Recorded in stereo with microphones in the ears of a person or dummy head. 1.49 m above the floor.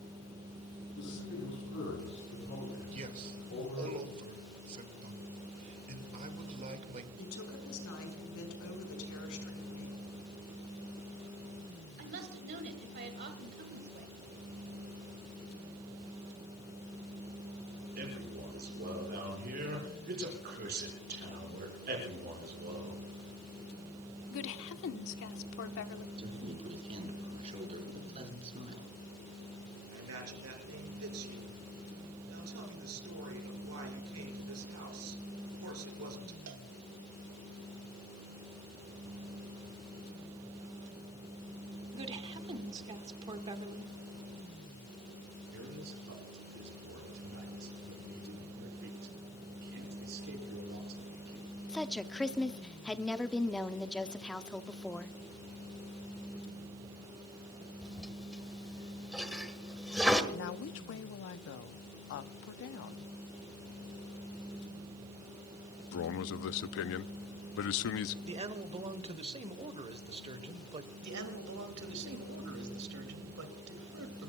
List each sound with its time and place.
0.9 s a man speaking: 60° left (ahead or behind), 7.5 m; by 3.9 s 65° left (ahead or behind), 11.5 m
2.9 s a man speaking: 40° right (ahead or behind), 2.0 m
7.2 s a woman speaking: 75° left (ahead or behind), 5 m
12.0 s a woman speaking: 55° right (ahead or behind), 1.6 m
18.0 s a man speaking: 45° right (ahead or behind), 5 m
24.3 s a woman speaking: 75° left (ahead or behind), 1.0 m
26.2 s a man speaking: 35° right (ahead or behind), 4.5 m
29.9 s a man speaking: 85° right, 5.5 m
36.5 s a cowbell: 75° right (ahead or behind), 1.8 m
41.9 s a woman speaking: 30° right (ahead or behind), 1.6 m
45.5 s a man speaking: 80° right, 7.5 m
51.7 s a woman speaking: 5° left (ahead or behind), 0.6 m
57.8 s a toilet flushing: 5° right (ahead or behind), 1.4 m
60.3 s a woman speaking: 70° left (ahead or behind), 0.7 m
65.9 s a man speaking: 65° left (ahead or behind), 0.6 m
68.2 s a man speaking: 30° right (ahead or behind), 1.1 m
71.0 s a man speaking: 80° right, 2.5 m